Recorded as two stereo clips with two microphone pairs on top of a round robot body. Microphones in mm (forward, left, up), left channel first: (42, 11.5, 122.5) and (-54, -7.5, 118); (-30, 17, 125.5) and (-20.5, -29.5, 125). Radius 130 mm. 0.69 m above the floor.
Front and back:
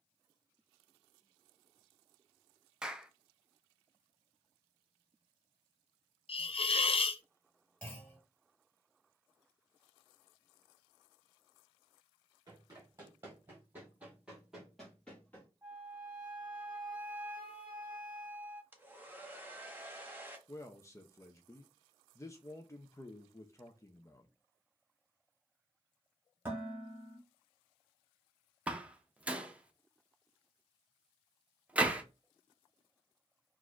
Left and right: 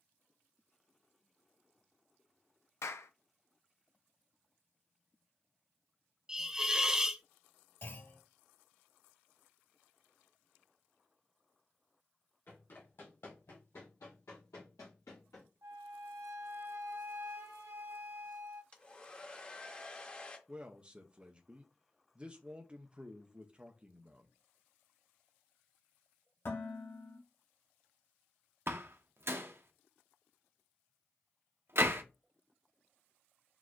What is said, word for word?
Well, said Fledgeby, this won't improve with talking about.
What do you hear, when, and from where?
2.8 s a clap: 110° left, 0.6 m
6.3 s a hiss: 5° right, 0.5 m
7.8 s a clunk: 90° left, 3 m
12.5 s running footsteps: 135° left, 2 m; by 15.5 s 80° left, 1.4 m
15.6 s a flute: 95° right, 0.8 m
18.7 s a hair dryer: 140° left, 1.2 m
20.5 s a man speaking: 30° right, 0.6 m
26.4 s dishes clattering: 125° left, 2.5 m
28.7 s a door slam: 95° right, 0.7 m